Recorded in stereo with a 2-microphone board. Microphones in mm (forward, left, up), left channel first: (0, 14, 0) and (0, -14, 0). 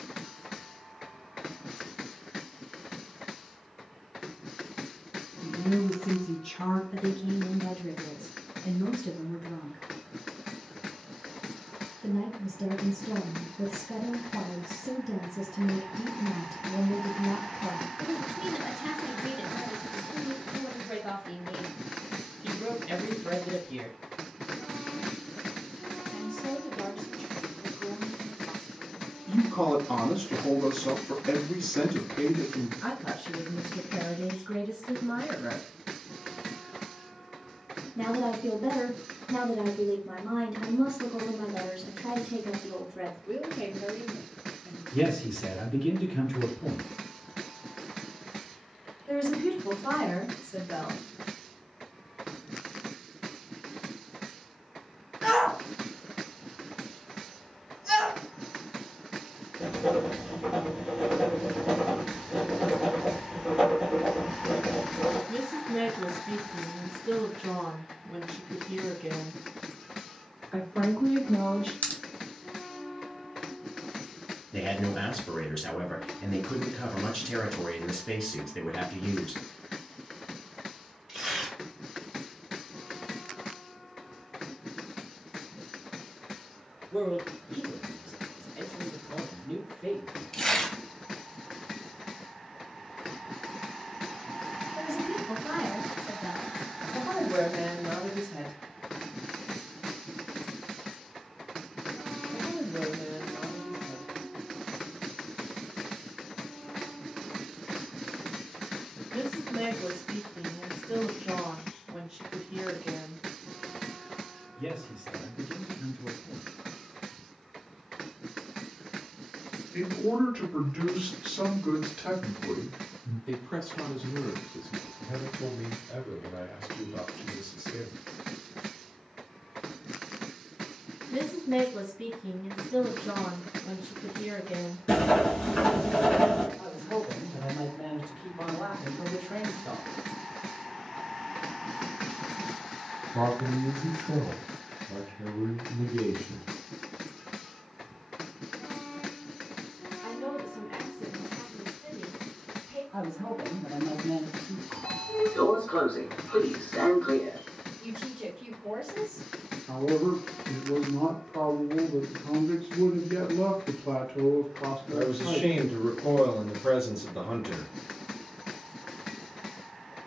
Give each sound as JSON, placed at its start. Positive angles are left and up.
{"t": 5.4, "sound": "a woman speaking", "side_deg": 30, "distance_m": 1.8}
{"t": 6.9, "sound": "a woman speaking", "side_deg": 30, "distance_m": 1.4}
{"t": 12.0, "sound": "a woman speaking", "side_deg": 5, "distance_m": 2.0}
{"t": 18.0, "sound": "a woman speaking", "side_deg": -15, "distance_m": 1.1}
{"t": 22.4, "sound": "a man speaking", "side_deg": -30, "distance_m": 1.4}
{"t": 26.1, "sound": "a woman speaking", "side_deg": 15, "distance_m": 1.9}
{"t": 29.3, "sound": "a man speaking", "side_deg": 10, "distance_m": 1.1}
{"t": 32.8, "sound": "a woman speaking", "side_deg": -20, "distance_m": 1.5}
{"t": 38.0, "sound": "a woman speaking", "side_deg": -15, "distance_m": 1.4}
{"t": 43.2, "sound": "a woman speaking", "side_deg": -15, "distance_m": 1.4}
{"t": 44.9, "sound": "a man speaking", "side_deg": 15, "distance_m": 1.9}
{"t": 49.1, "sound": "a woman speaking", "side_deg": 30, "distance_m": 1.2}
{"t": 55.2, "sound": "a shout", "side_deg": -15, "distance_m": 1.7}
{"t": 59.6, "sound": "writing", "side_deg": -25, "distance_m": 1.0}
{"t": 65.3, "sound": "a woman speaking", "side_deg": -15, "distance_m": 1.8}
{"t": 70.5, "sound": "a woman speaking", "side_deg": -5, "distance_m": 1.4}
{"t": 71.8, "sound": "a pop", "side_deg": 70, "distance_m": 0.7}
{"t": 74.5, "sound": "a man speaking", "side_deg": 20, "distance_m": 1.5}
{"t": 81.1, "sound": "tearing paper", "side_deg": -20, "distance_m": 1.6}
{"t": 86.9, "sound": "a man speaking", "side_deg": -25, "distance_m": 1.8}
{"t": 90.3, "sound": "tearing paper", "side_deg": 15, "distance_m": 0.6}
{"t": 94.8, "sound": "a woman speaking", "side_deg": -15, "distance_m": 1.8}
{"t": 96.9, "sound": "a woman speaking", "side_deg": -25, "distance_m": 1.5}
{"t": 102.3, "sound": "a woman speaking", "side_deg": -25, "distance_m": 1.4}
{"t": 109.1, "sound": "a woman speaking", "side_deg": -10, "distance_m": 1.4}
{"t": 114.6, "sound": "a man speaking", "side_deg": -30, "distance_m": 1.6}
{"t": 119.7, "sound": "a man speaking", "side_deg": -30, "distance_m": 1.3}
{"t": 123.3, "sound": "a woman speaking", "side_deg": 0, "distance_m": 1.7}
{"t": 125.0, "sound": "a man speaking", "side_deg": -25, "distance_m": 1.8}
{"t": 131.1, "sound": "a woman speaking", "side_deg": -25, "distance_m": 1.4}
{"t": 134.9, "sound": "writing", "side_deg": 30, "distance_m": 1.9}
{"t": 136.6, "sound": "a man speaking", "side_deg": -30, "distance_m": 1.8}
{"t": 143.1, "sound": "a man speaking", "side_deg": -35, "distance_m": 1.8}
{"t": 150.0, "sound": "a woman speaking", "side_deg": -35, "distance_m": 2.0}
{"t": 152.9, "sound": "a man speaking", "side_deg": -10, "distance_m": 1.1}
{"t": 154.7, "sound": "a sliding door", "side_deg": 55, "distance_m": 0.7}
{"t": 157.8, "sound": "a woman speaking", "side_deg": -30, "distance_m": 1.3}
{"t": 159.7, "sound": "a man speaking", "side_deg": -5, "distance_m": 1.3}
{"t": 164.9, "sound": "a man speaking", "side_deg": -10, "distance_m": 1.1}